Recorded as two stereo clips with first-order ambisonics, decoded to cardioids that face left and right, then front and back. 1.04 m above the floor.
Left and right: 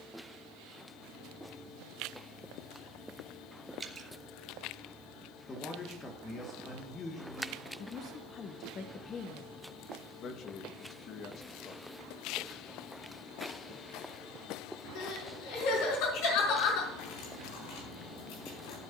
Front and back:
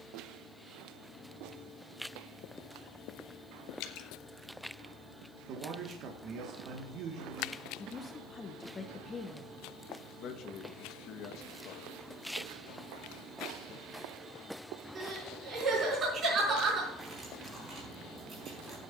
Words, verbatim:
The water struck me as unusual. And you're so funny to break the pan. Eventually, curiosity struck.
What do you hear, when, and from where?
3.8 s dripping: 15° right, 1.1 m
5.5 s a man speaking: 155° left, 1.3 m
7.8 s a woman speaking: 55° left, 0.9 m
10.2 s a man speaking: 40° left, 1.2 m
14.9 s crying: 120° left, 4.5 m
16.9 s cutlery clinking: 110° left, 5.5 m